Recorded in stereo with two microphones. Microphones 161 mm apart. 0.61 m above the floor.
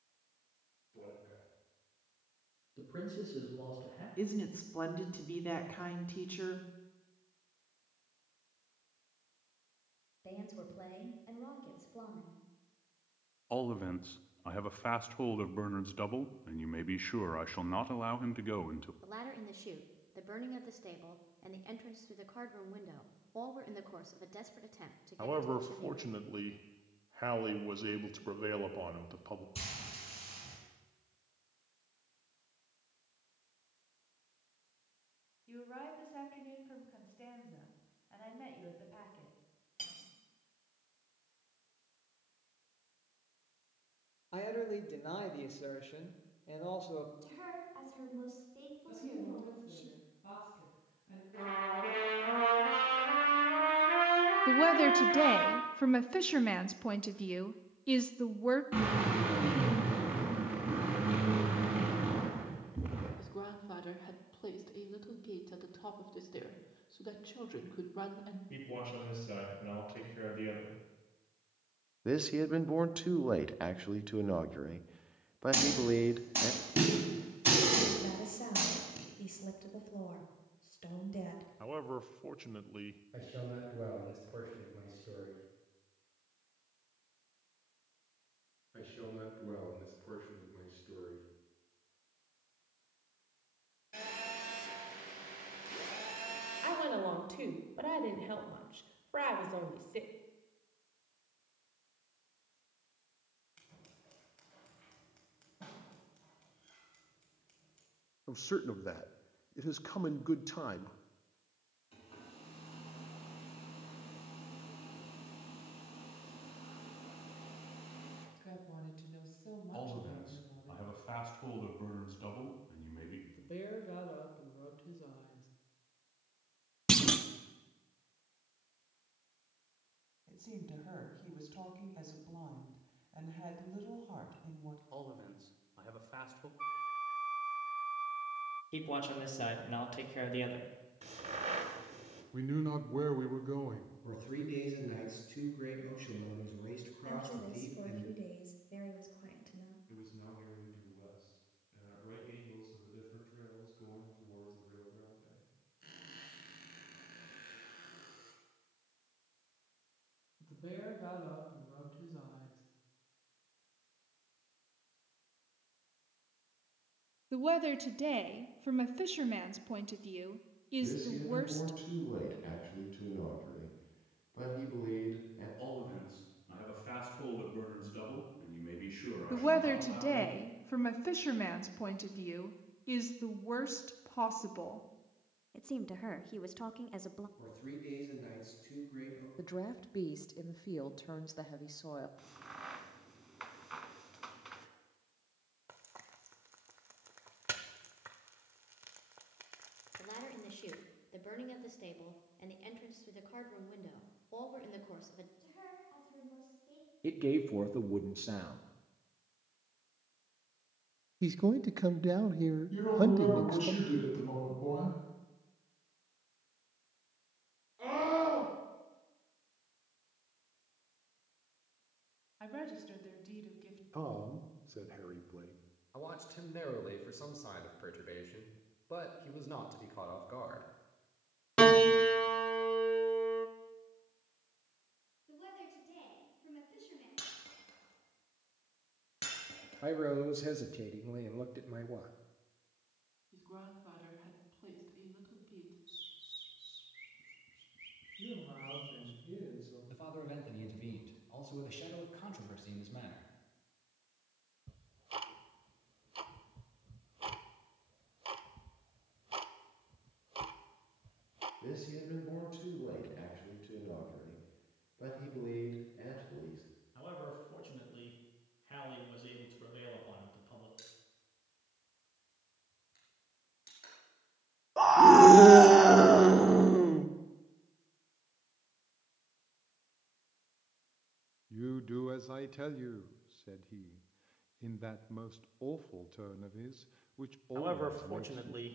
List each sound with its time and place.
0.9 s a man speaking: 70° left (ahead or behind), 9 m
2.8 s a man speaking: 25° left (ahead or behind), 9.5 m
4.2 s a woman speaking: 10° left (ahead or behind), 1.6 m
10.2 s a woman speaking: 20° left (ahead or behind), 3 m
13.5 s a man speaking: 10° left (ahead or behind), 0.6 m
19.0 s a woman speaking: 20° right (ahead or behind), 1.2 m
25.2 s a man speaking: 25° right (ahead or behind), 1.2 m
29.6 s frying: 40° left (ahead or behind), 5 m
35.5 s a woman speaking: 10° left (ahead or behind), 3.5 m
39.8 s cutlery clinking: 60° left (ahead or behind), 2 m
44.3 s a man speaking: 45° left (ahead or behind), 1.7 m
47.2 s a woman speaking: 20° right (ahead or behind), 4.5 m
48.9 s a woman speaking: 75° left (ahead or behind), 6.5 m
51.3 s a trumpet: 75° left (ahead or behind), 8 m
54.5 s a woman speaking: 10° left (ahead or behind), 0.7 m
58.7 s a drill: 10° right (ahead or behind), 4.5 m
63.2 s a woman speaking: 30° left (ahead or behind), 2.0 m
68.5 s a man speaking: 75° left (ahead or behind), 8.5 m
72.0 s a man speaking: 5° right (ahead or behind), 0.7 m
75.5 s a snare drum: 15° right (ahead or behind), 5 m
78.0 s a woman speaking: 65° left (ahead or behind), 3 m
81.6 s a man speaking: 5° right (ahead or behind), 0.6 m
83.1 s a man speaking: 25° right (ahead or behind), 4 m
88.7 s a man speaking: 10° left (ahead or behind), 8.5 m
93.9 s a phone buzzing: 65° left (ahead or behind), 6 m
96.6 s a woman speaking: 60° right (ahead or behind), 1.9 m
103.6 s scissors: 5° left (ahead or behind), 4.5 m
108.3 s a man speaking: 20° left (ahead or behind), 0.7 m
111.9 s a hair dryer: 40° left (ahead or behind), 3 m
118.4 s a woman speaking: 70° left (ahead or behind), 4 m
119.7 s a man speaking: 35° left (ahead or behind), 3.5 m
123.3 s a woman speaking: 55° left (ahead or behind), 1.9 m
126.9 s a clunk: 5° left (ahead or behind), 1.0 m
130.3 s a woman speaking: 30° right (ahead or behind), 4 m
134.9 s a man speaking: 25° right (ahead or behind), 1.8 m
136.6 s a flute: centre (ahead or behind), 0.5 m
138.7 s a man speaking: 55° left (ahead or behind), 1.9 m
141.0 s a crack: 45° right (ahead or behind), 2 m
142.3 s a man speaking: 25° right (ahead or behind), 1.5 m
144.0 s a man speaking: 60° left (ahead or behind), 7.5 m
147.1 s a woman speaking: 65° left (ahead or behind), 3 m
149.9 s a man speaking: 75° left (ahead or behind), 6.5 m
155.8 s a squeak: 80° left, 2.5 m
160.4 s a woman speaking: 35° left (ahead or behind), 4 m
167.3 s a woman speaking: 40° right (ahead or behind), 0.9 m
170.8 s a man speaking: 60° left (ahead or behind), 5.5 m
175.6 s a man speaking: 75° left (ahead or behind), 8.5 m
179.3 s a woman speaking: 20° left (ahead or behind), 1.3 m
185.5 s a woman speaking: 5° left (ahead or behind), 0.8 m
187.4 s a man speaking: 80° left, 5 m
189.4 s a woman speaking: 25° left (ahead or behind), 0.8 m
192.2 s a crack: centre (ahead or behind), 1.4 m
195.7 s frying: 15° right (ahead or behind), 1.1 m
200.0 s a woman speaking: 50° left (ahead or behind), 1.8 m
205.4 s a woman speaking: 30° left (ahead or behind), 6 m
207.0 s a man speaking: 15° right (ahead or behind), 0.8 m
211.2 s a man speaking: 20° right (ahead or behind), 0.6 m
212.7 s a woman speaking: 50° left (ahead or behind), 4.5 m
217.8 s a scream: 10° right (ahead or behind), 8.5 m
222.4 s a woman speaking: centre (ahead or behind), 4 m
223.9 s a man speaking: 15° right (ahead or behind), 1.8 m
225.9 s a man speaking: 20° left (ahead or behind), 2.5 m
231.6 s a piano: 5° left (ahead or behind), 1.4 m
235.3 s a woman speaking: 45° left (ahead or behind), 6.5 m
237.2 s breaking glass: 40° left (ahead or behind), 3.5 m
239.8 s a man speaking: 20° right (ahead or behind), 1.0 m
243.3 s a woman speaking: 15° right (ahead or behind), 4.5 m
245.9 s a bird: 20° right (ahead or behind), 3.5 m
248.2 s a man speaking: 5° left (ahead or behind), 9 m
249.9 s a man speaking: 50° left (ahead or behind), 4 m
254.7 s ticking: 40° right (ahead or behind), 0.7 m
261.6 s a man speaking: 80° left, 8.5 m
266.9 s a man speaking: 35° left (ahead or behind), 6 m
270.8 s a pop: 80° left, 4.5 m
274.8 s a scream: centre (ahead or behind), 1.4 m
281.5 s a man speaking: 5° right (ahead or behind), 0.5 m
287.6 s a man speaking: 15° right (ahead or behind), 1.9 m